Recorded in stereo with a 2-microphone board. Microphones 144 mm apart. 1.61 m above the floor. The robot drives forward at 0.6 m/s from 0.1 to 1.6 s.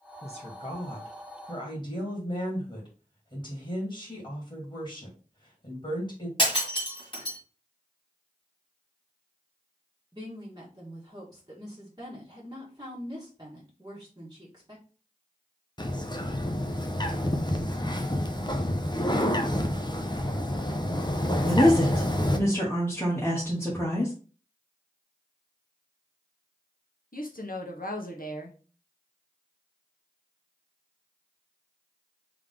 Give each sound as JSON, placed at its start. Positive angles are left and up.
{"t": 0.2, "sound": "a woman speaking", "side_deg": 55, "distance_m": 1.2}
{"t": 6.4, "sound": "breaking glass", "side_deg": 40, "distance_m": 1.8}
{"t": 10.1, "sound": "a woman speaking", "side_deg": -30, "distance_m": 1.6}
{"t": 15.8, "sound": "a bird", "side_deg": 30, "distance_m": 0.6}
{"t": 21.4, "sound": "a woman speaking", "side_deg": 15, "distance_m": 1.3}
{"t": 27.1, "sound": "a woman speaking", "side_deg": 80, "distance_m": 1.1}